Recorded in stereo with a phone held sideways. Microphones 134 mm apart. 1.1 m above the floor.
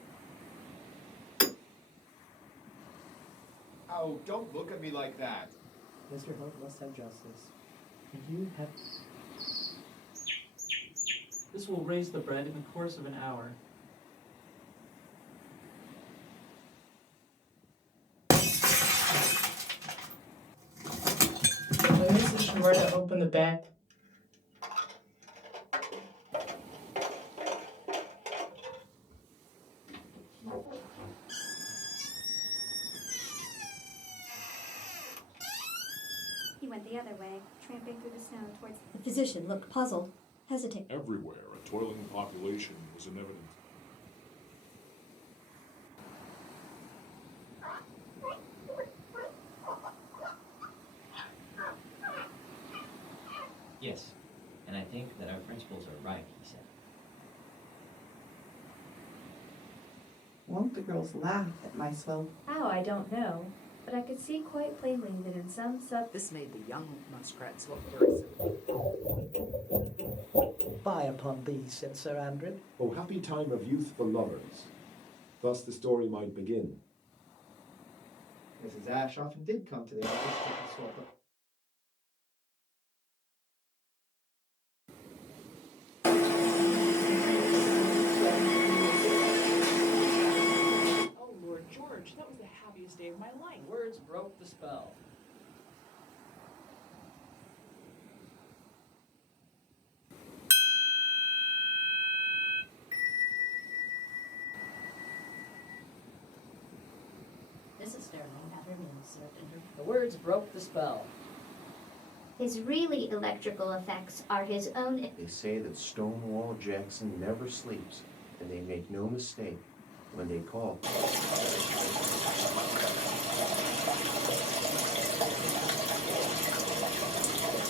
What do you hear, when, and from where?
1.4 s hammering: 10° left (ahead or behind), 1.4 m
3.9 s a man speaking: 15° left (ahead or behind), 0.8 m
6.1 s a man speaking: 20° right (ahead or behind), 0.7 m
8.8 s a bird: 20° right (ahead or behind), 1.0 m
11.5 s a man speaking: 25° right (ahead or behind), 1.2 m
18.3 s breaking glass: 25° right (ahead or behind), 0.7 m
22.0 s a woman speaking: 45° right (ahead or behind), 1.2 m
23.6 s a dropped coin: 65° right (ahead or behind), 0.7 m
29.9 s a squeak: 60° right (ahead or behind), 1.0 m
36.6 s a woman speaking: 10° right (ahead or behind), 0.6 m
38.9 s a woman speaking: 45° left (ahead or behind), 0.5 m
40.9 s a man speaking: 60° left (ahead or behind), 0.5 m
47.6 s a squeak: 5° left (ahead or behind), 0.9 m
53.8 s a man speaking: 55° right (ahead or behind), 1.4 m
60.5 s a woman speaking: 25° right (ahead or behind), 1.3 m
62.5 s a woman speaking: 10° left (ahead or behind), 0.8 m
66.1 s a woman speaking: 15° left (ahead or behind), 0.5 m
67.8 s scissors: 60° left (ahead or behind), 0.6 m
70.8 s a man speaking: 5° right (ahead or behind), 0.6 m
72.8 s a man speaking: 55° right (ahead or behind), 0.8 m
78.6 s a man speaking: 55° right (ahead or behind), 1.4 m
80.0 s an explosion: 45° left (ahead or behind), 1.2 m
86.0 s an alarm: 15° left (ahead or behind), 0.6 m
91.2 s a woman speaking: 80° left, 0.8 m
93.6 s a man speaking: 5° right (ahead or behind), 1.4 m
100.5 s a bell: 20° right (ahead or behind), 0.8 m
102.9 s a bell: 55° left (ahead or behind), 0.7 m
107.8 s a woman speaking: 75° left (ahead or behind), 0.8 m
109.8 s a man speaking: 20° left (ahead or behind), 0.8 m
112.4 s a woman speaking: 15° left (ahead or behind), 0.7 m
115.2 s a man speaking: 15° right (ahead or behind), 1.2 m
120.8 s dripping: 50° right (ahead or behind), 0.7 m